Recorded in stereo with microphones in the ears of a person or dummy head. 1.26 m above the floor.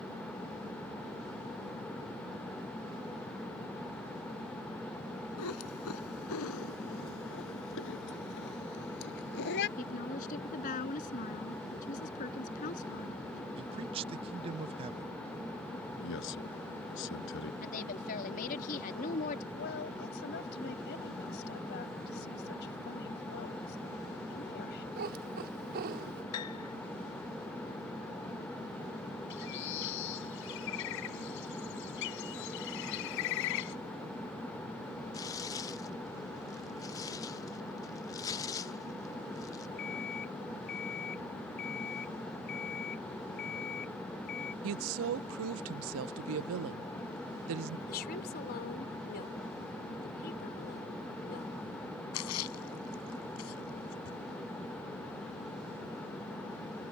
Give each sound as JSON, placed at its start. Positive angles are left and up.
{"t": 5.4, "sound": "a cat meowing", "side_deg": 80}
{"t": 9.8, "sound": "a woman speaking", "side_deg": 45}
{"t": 13.6, "sound": "a man speaking", "side_deg": -30}
{"t": 16.0, "sound": "a man speaking", "side_deg": 65}
{"t": 17.6, "sound": "a woman speaking", "side_deg": 45}
{"t": 19.5, "sound": "a woman speaking", "side_deg": 60}
{"t": 25.0, "sound": "a cat meowing", "side_deg": -50}
{"t": 26.3, "sound": "a piano", "side_deg": 85}
{"t": 29.3, "sound": "a bird", "side_deg": 70}
{"t": 35.1, "sound": "tearing paper", "side_deg": 20}
{"t": 39.8, "sound": "an alarm clock", "side_deg": 60}
{"t": 44.6, "sound": "a woman speaking", "side_deg": -70}
{"t": 47.9, "sound": "a woman speaking", "side_deg": 50}
{"t": 52.1, "sound": "a splash", "side_deg": 80}